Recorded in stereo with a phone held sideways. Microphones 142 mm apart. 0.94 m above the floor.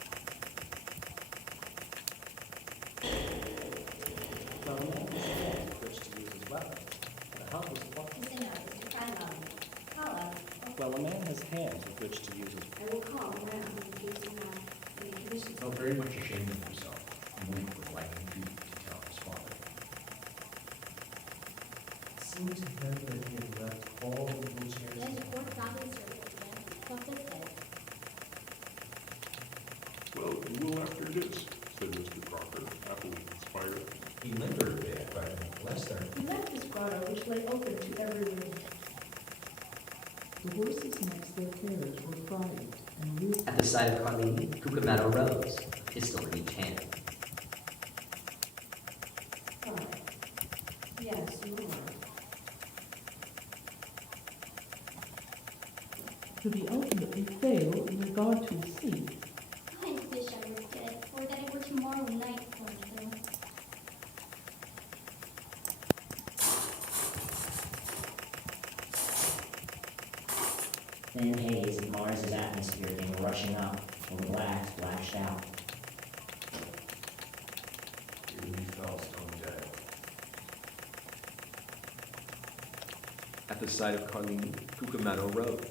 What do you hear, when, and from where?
3.0 s breathing: 40° left (ahead or behind), 1.3 m
4.7 s a man speaking: 45° left (ahead or behind), 1.0 m
8.1 s a woman speaking: 65° left (ahead or behind), 2.0 m
10.8 s a man speaking: 55° right (ahead or behind), 0.6 m
12.8 s a woman speaking: 60° right (ahead or behind), 2 m
15.6 s a man speaking: 10° right (ahead or behind), 1.5 m
22.2 s a man speaking: centre (ahead or behind), 3.5 m
24.9 s a woman speaking: 35° right (ahead or behind), 1.9 m
30.1 s a man speaking: 55° left (ahead or behind), 0.8 m
34.2 s a man speaking: 5° left (ahead or behind), 3.5 m
36.1 s a woman speaking: 55° left (ahead or behind), 1.4 m
40.4 s a woman speaking: 35° left (ahead or behind), 1.0 m
43.5 s a man speaking: 10° left (ahead or behind), 1.8 m
49.6 s a woman speaking: 55° right (ahead or behind), 2.5 m
56.4 s a woman speaking: 5° left (ahead or behind), 0.8 m
59.7 s a woman speaking: 60° right (ahead or behind), 2.5 m
66.4 s cutlery clinking: 40° right (ahead or behind), 3 m
71.1 s a man speaking: 55° right (ahead or behind), 1.1 m
76.5 s a pop: 60° right (ahead or behind), 1.3 m
78.3 s a man speaking: 5° left (ahead or behind), 3 m
83.5 s a man speaking: 10° left (ahead or behind), 0.8 m